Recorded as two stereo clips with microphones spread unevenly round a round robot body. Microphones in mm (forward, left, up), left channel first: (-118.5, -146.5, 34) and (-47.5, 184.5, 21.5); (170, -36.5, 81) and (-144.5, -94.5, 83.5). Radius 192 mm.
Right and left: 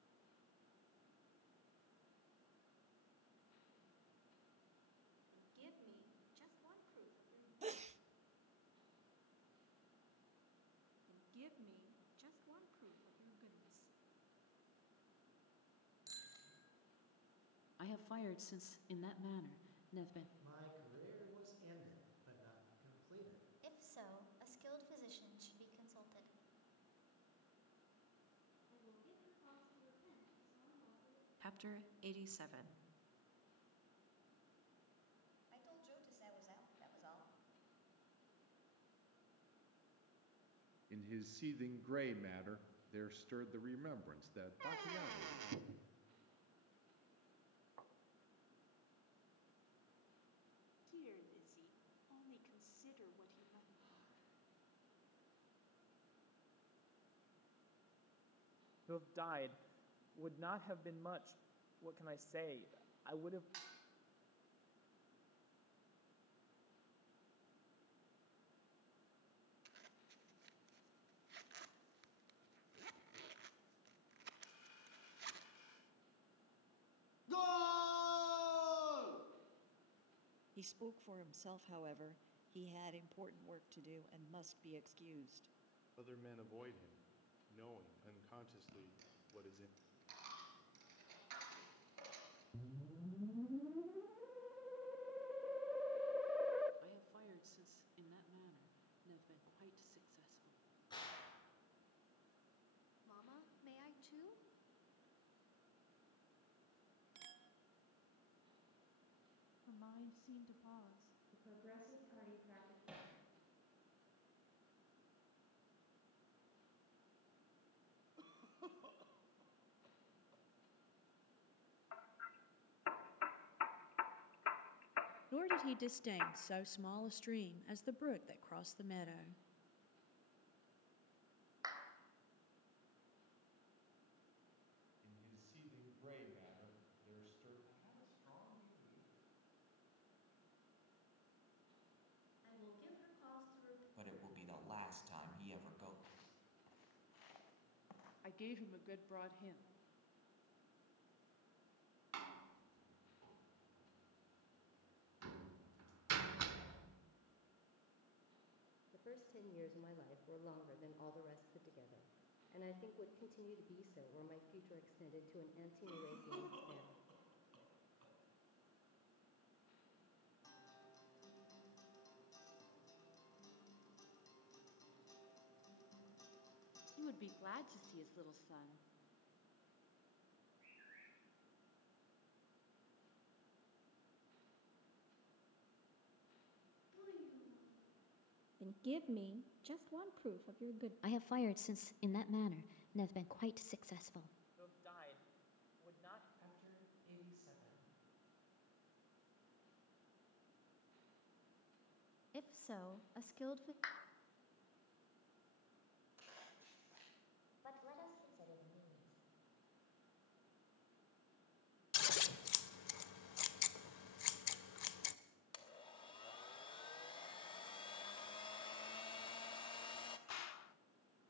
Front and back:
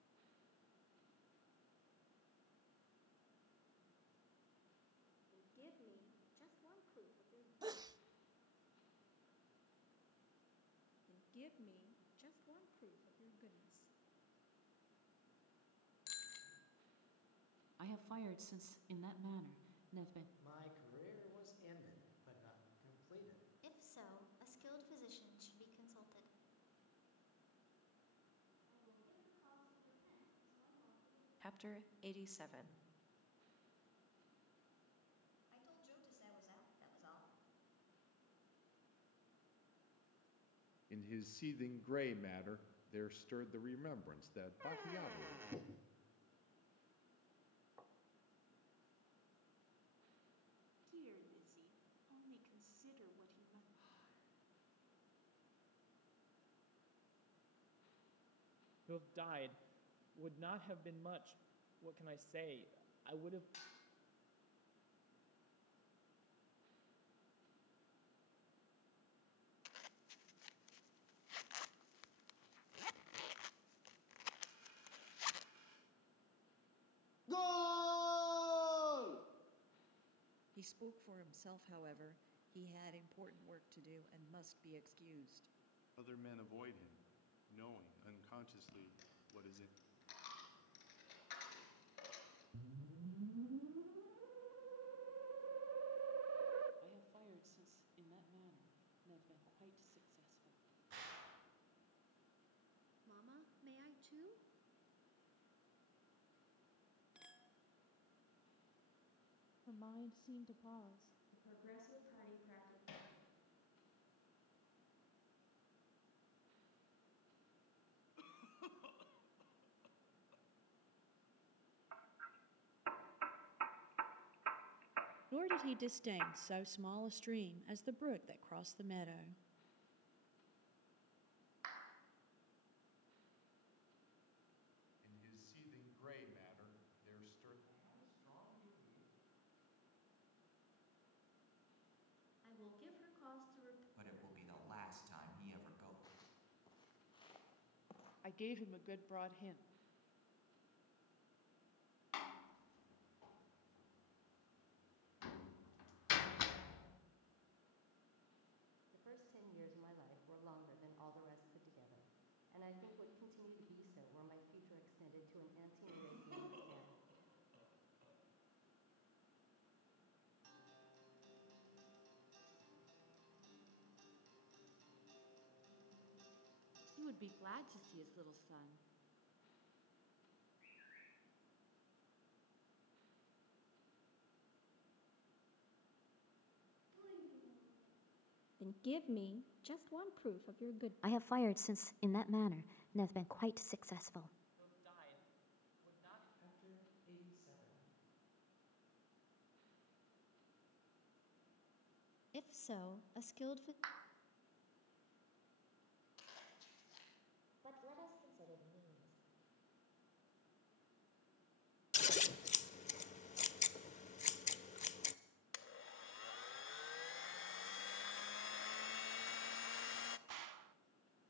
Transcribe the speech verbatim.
Give me just one proof. Give me just one proof of your goodness. I have fired since in that manner, Nefe. My career was ended, but not completed. If so, a skilled physician should be consulted. I will give the cause of your pen to someone. Chapter eighty-seven. I told Joe to say I was out, that was all. In his seething gray matter, there stirred the remembrance that Battiato... Dear Lizzie, only consider what you have... To have died would not have been much. What can I say? I would have... Goal! He spoke for himself, however. He had important work to do and must be excused. Other men avoid him, knowing unconsciously what is in. I have fired since in that manner and have been quite successful. Mama, may I too? Her mind seemed to pause. The progressive cardiographic. Nor did he disdain so small a stream as the brook that crossed the meadow. In his seething gray matter, there stirred... I have a strong belief. I will give her cause to repent. But it will be the last time he ever goes. I gave him a good broad hint. The first ten years of my life were longer than all the rest put together, and I think would continue to be so were my future extended to an anti-Moravian family. He would be glad to see his little son. Then give me just one proof of your good. I have fired since in that manner and have been quite successful. To have died would not... Chapter eighty-seven. If so, a skilled... But let us consider the means.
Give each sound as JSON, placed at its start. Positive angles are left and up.
{"t": 5.3, "sound": "a woman speaking", "azimuth_deg": 95, "distance_m": 2.5}
{"t": 7.6, "sound": "a sneeze", "azimuth_deg": 125, "distance_m": 0.6}
{"t": 11.1, "sound": "a woman speaking", "azimuth_deg": 65, "distance_m": 1.6}
{"t": 16.1, "sound": "a bicycle bell", "azimuth_deg": 0, "distance_m": 2.0}
{"t": 17.8, "sound": "a woman speaking", "azimuth_deg": -150, "distance_m": 1.2}
{"t": 20.4, "sound": "a man speaking", "azimuth_deg": 30, "distance_m": 2.5}
{"t": 23.6, "sound": "a woman speaking", "azimuth_deg": 55, "distance_m": 2.0}
{"t": 28.7, "sound": "a woman speaking", "azimuth_deg": -175, "distance_m": 6.5}
{"t": 31.4, "sound": "a woman speaking", "azimuth_deg": 100, "distance_m": 1.2}
{"t": 35.5, "sound": "a woman speaking", "azimuth_deg": 55, "distance_m": 4.0}
{"t": 40.9, "sound": "a man speaking", "azimuth_deg": 50, "distance_m": 0.8}
{"t": 44.6, "sound": "a squeak", "azimuth_deg": 105, "distance_m": 1.0}
{"t": 50.9, "sound": "a woman speaking", "azimuth_deg": -135, "distance_m": 2.0}
{"t": 53.7, "sound": "whispering", "azimuth_deg": 0, "distance_m": 9.5}
{"t": 58.9, "sound": "a man speaking", "azimuth_deg": 150, "distance_m": 0.6}
{"t": 63.5, "sound": "dishes clattering", "azimuth_deg": 80, "distance_m": 3.5}
{"t": 69.7, "sound": "a zipper", "azimuth_deg": 15, "distance_m": 0.5}
{"t": 74.4, "sound": "a dropped coin", "azimuth_deg": -135, "distance_m": 10.0}
{"t": 77.3, "sound": "a shout", "azimuth_deg": -65, "distance_m": 1.8}
{"t": 80.6, "sound": "a woman speaking", "azimuth_deg": 140, "distance_m": 0.7}
{"t": 86.0, "sound": "a man speaking", "azimuth_deg": -10, "distance_m": 1.5}
{"t": 88.7, "sound": "a dropped coin", "azimuth_deg": 30, "distance_m": 4.5}
{"t": 92.5, "sound": "a whoosh", "azimuth_deg": 165, "distance_m": 1.2}
{"t": 96.8, "sound": "a woman speaking", "azimuth_deg": 120, "distance_m": 1.7}
{"t": 100.9, "sound": "a gunshot", "azimuth_deg": 180, "distance_m": 9.5}
{"t": 103.1, "sound": "a woman speaking", "azimuth_deg": -115, "distance_m": 1.7}
{"t": 107.2, "sound": "a clink", "azimuth_deg": 105, "distance_m": 1.3}
{"t": 109.7, "sound": "a woman speaking", "azimuth_deg": -65, "distance_m": 0.9}
{"t": 111.3, "sound": "a woman speaking", "azimuth_deg": -10, "distance_m": 9.5}
{"t": 112.9, "sound": "hammering", "azimuth_deg": -10, "distance_m": 5.0}
{"t": 118.2, "sound": "a cough", "azimuth_deg": 5, "distance_m": 1.8}
{"t": 121.9, "sound": "hammering", "azimuth_deg": -140, "distance_m": 1.5}
{"t": 125.3, "sound": "a woman speaking", "azimuth_deg": -135, "distance_m": 0.5}
{"t": 131.6, "sound": "a clap", "azimuth_deg": 155, "distance_m": 3.5}
{"t": 135.0, "sound": "a man speaking", "azimuth_deg": 5, "distance_m": 3.5}
{"t": 137.7, "sound": "a man speaking", "azimuth_deg": -140, "distance_m": 4.0}
{"t": 142.4, "sound": "a woman speaking", "azimuth_deg": -80, "distance_m": 8.0}
{"t": 144.0, "sound": "a man speaking", "azimuth_deg": 150, "distance_m": 4.0}
{"t": 146.0, "sound": "footsteps", "azimuth_deg": -70, "distance_m": 4.0}
{"t": 148.2, "sound": "a woman speaking", "azimuth_deg": -45, "distance_m": 1.2}
{"t": 152.1, "sound": "a door slam", "azimuth_deg": 30, "distance_m": 1.2}
{"t": 158.9, "sound": "a woman speaking", "azimuth_deg": -165, "distance_m": 2.0}
{"t": 165.9, "sound": "a cough", "azimuth_deg": 125, "distance_m": 6.5}
{"t": 170.4, "sound": "a guitar", "azimuth_deg": 180, "distance_m": 5.5}
{"t": 177.0, "sound": "a woman speaking", "azimuth_deg": -145, "distance_m": 1.3}
{"t": 180.6, "sound": "a bird", "azimuth_deg": 20, "distance_m": 8.0}
{"t": 186.9, "sound": "a child speaking", "azimuth_deg": -145, "distance_m": 8.0}
{"t": 188.6, "sound": "a woman speaking", "azimuth_deg": 50, "distance_m": 0.6}
{"t": 191.0, "sound": "a woman speaking", "azimuth_deg": -65, "distance_m": 0.5}
{"t": 194.6, "sound": "a man speaking", "azimuth_deg": 175, "distance_m": 3.5}
{"t": 196.4, "sound": "a woman speaking", "azimuth_deg": 75, "distance_m": 3.5}
{"t": 202.3, "sound": "a woman speaking", "azimuth_deg": -15, "distance_m": 0.8}
{"t": 203.8, "sound": "a clap", "azimuth_deg": -150, "distance_m": 1.3}
{"t": 206.2, "sound": "a zipper", "azimuth_deg": -5, "distance_m": 5.5}
{"t": 207.6, "sound": "a woman speaking", "azimuth_deg": -100, "distance_m": 3.0}
{"t": 211.9, "sound": "scissors", "azimuth_deg": -60, "distance_m": 0.7}
{"t": 215.5, "sound": "a blender", "azimuth_deg": -25, "distance_m": 1.1}
{"t": 220.3, "sound": "a gunshot", "azimuth_deg": -145, "distance_m": 0.9}